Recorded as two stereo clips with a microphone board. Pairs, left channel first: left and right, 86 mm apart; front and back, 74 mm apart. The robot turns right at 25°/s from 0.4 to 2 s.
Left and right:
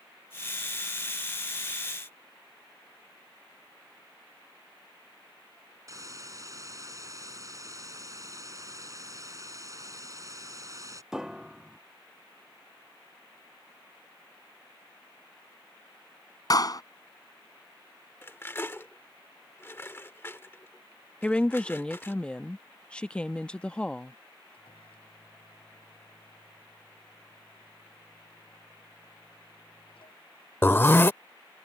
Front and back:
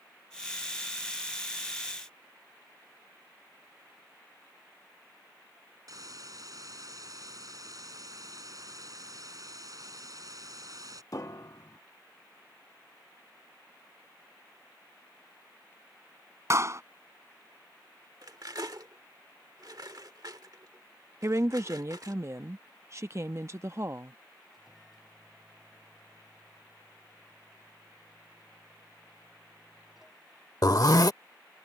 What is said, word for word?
Hearing Virginia come in, she came into the hall.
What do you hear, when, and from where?
5.9 s a hiss: 140° right
11.1 s a piano: 10° right
16.5 s a clap: 135° left
18.2 s cutlery clinking: 155° left
21.2 s a woman speaking: 160° left
24.5 s a microwave: 95° left
30.6 s a zipper: 30° left